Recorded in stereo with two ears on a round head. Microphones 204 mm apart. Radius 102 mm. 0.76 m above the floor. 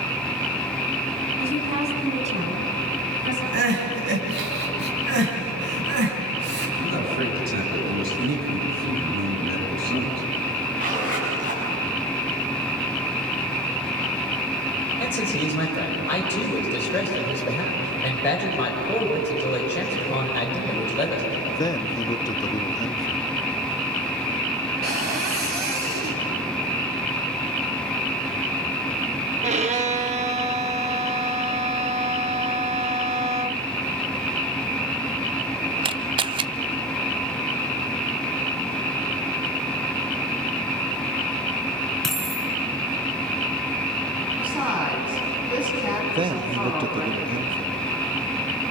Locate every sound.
1.4 s a woman speaking: 30° right (ahead or behind), 5.5 m
3.5 s crying: 50° right (ahead or behind), 3 m
6.8 s a man speaking: 40° right (ahead or behind), 6.5 m
10.8 s a zipper: 35° right (ahead or behind), 7.5 m
15.0 s a man speaking: 10° left (ahead or behind), 4 m
21.5 s a man speaking: 15° left (ahead or behind), 0.8 m
24.8 s a cupboard door: 45° right (ahead or behind), 4.5 m
29.4 s a violin: 30° right (ahead or behind), 1.2 m
35.8 s a camera shutter: 20° right (ahead or behind), 0.5 m
42.0 s a dropped coin: centre (ahead or behind), 4 m
44.4 s a woman speaking: 5° right (ahead or behind), 7.5 m
46.1 s a man speaking: 20° right (ahead or behind), 0.5 m